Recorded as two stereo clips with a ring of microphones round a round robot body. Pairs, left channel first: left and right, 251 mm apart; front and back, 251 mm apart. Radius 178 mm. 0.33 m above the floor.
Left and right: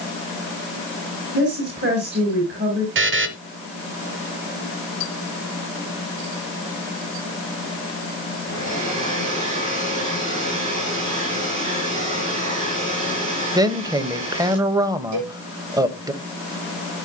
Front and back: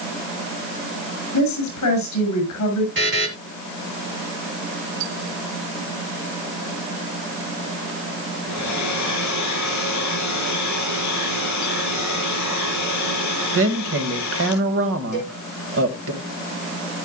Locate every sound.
1.3 s a woman speaking: 30° right, 6 m
3.0 s a buzzer: 130° right, 1.7 m
8.5 s a hair dryer: 20° right, 6.5 m
13.6 s a woman speaking: 165° right, 1.5 m
15.1 s a cowbell: 95° right, 9 m